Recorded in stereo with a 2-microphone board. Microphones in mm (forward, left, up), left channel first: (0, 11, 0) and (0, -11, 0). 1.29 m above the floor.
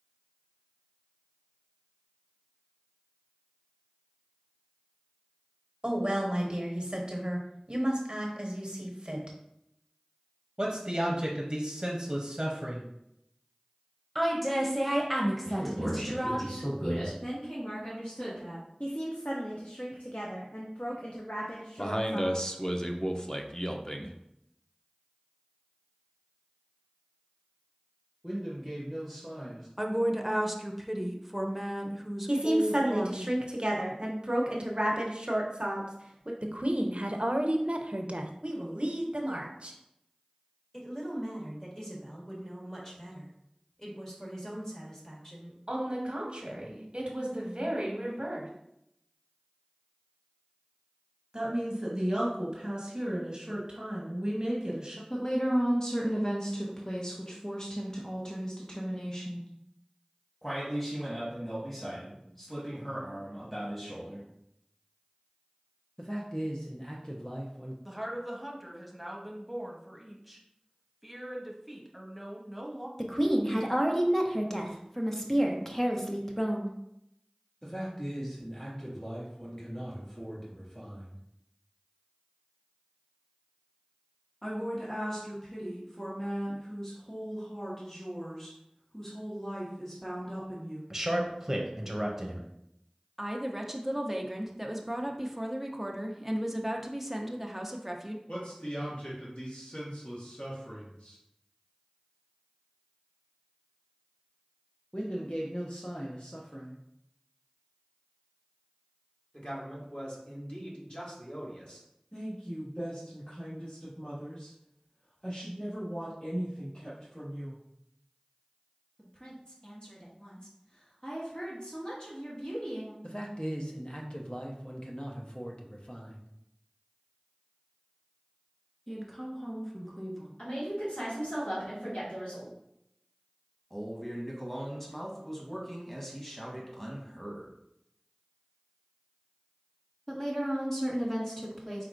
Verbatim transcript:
Oh, well, my dear, he said to her, you must act as you see fit. I dare say I am excited, Mister Gerard. Then King Mark understood that. He seemed suddenly to shrink together and broke into rapid, short Behind foam. us was a wolf like yelping. I'm going to ask your pity for a man whose He seemed whole suddenly to army- shrink together and broke into rapid, short sobs. The queen had already met her death. We will lead the march. It little mattered that Isabel would know much better. It was for his own satisfaction. On the contrary, it was the very reverse. But later on, certain events took place which forced him to alter his determination. The queen had already met her death from a spear carelessly thrown. I'm going to ask your pity for a man whose whole heart is yours, whose whole life is bound up in you. A sharp click interrupted her. I, the wretched little vagrant that was brought up before the recorder and was about to be sent to the House of Refuge. What's the object of these senseless sufferings? The prince answered at once. I have heard so much of your beauty and... The fact is, in active life, one cannot afford to refine. He had come home from Cleveland. A maid who could size himself up and forget the result. Olvir Nicolon's mouth was working as he shouted unheard. But later on, certain events took place.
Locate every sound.
5.8 s a woman speaking: 40° right (ahead or behind), 1.1 m
10.6 s a man speaking: 25° right (ahead or behind), 0.6 m
14.2 s a woman speaking: centre (ahead or behind), 0.7 m
15.4 s a man speaking: 40° left (ahead or behind), 1.7 m
17.2 s a woman speaking: 70° left (ahead or behind), 1.7 m
18.8 s a woman speaking: 75° left (ahead or behind), 0.6 m
21.8 s a man speaking: 30° left (ahead or behind), 0.5 m
28.2 s a man speaking: 30° left (ahead or behind), 1.1 m
29.8 s a woman speaking: 5° right (ahead or behind), 0.5 m
32.3 s a woman speaking: 40° right (ahead or behind), 0.8 m
36.4 s a woman speaking: 60° right (ahead or behind), 0.6 m
38.4 s a woman speaking: 50° right (ahead or behind), 0.9 m
40.7 s a woman speaking: 25° left (ahead or behind), 1.6 m
45.7 s a woman speaking: 45° right (ahead or behind), 1.1 m
51.3 s a woman speaking: 30° right (ahead or behind), 1.1 m
55.1 s a woman speaking: 35° left (ahead or behind), 0.8 m
60.4 s a man speaking: 15° left (ahead or behind), 1.1 m
66.0 s a man speaking: 30° left (ahead or behind), 0.5 m
67.8 s a woman speaking: centre (ahead or behind), 0.9 m
73.0 s a woman speaking: 20° left (ahead or behind), 0.8 m
77.6 s a man speaking: 25° left (ahead or behind), 2.5 m
84.4 s a woman speaking: 20° left (ahead or behind), 1.1 m
90.9 s a man speaking: 10° right (ahead or behind), 0.6 m
93.2 s a woman speaking: 5° right (ahead or behind), 0.7 m
98.3 s a man speaking: 60° left (ahead or behind), 1.3 m
104.9 s a man speaking: 60° left (ahead or behind), 0.6 m
109.3 s a man speaking: 45° left (ahead or behind), 1.4 m
112.1 s a woman speaking: 55° left (ahead or behind), 1.7 m
119.0 s a woman speaking: 45° left (ahead or behind), 1.3 m
123.0 s a man speaking: 50° left (ahead or behind), 0.8 m
128.9 s a woman speaking: 10° left (ahead or behind), 1.4 m
130.4 s a woman speaking: 70° left (ahead or behind), 1.9 m
133.7 s a man speaking: 15° left (ahead or behind), 1.2 m
140.1 s a woman speaking: 20° left (ahead or behind), 1.7 m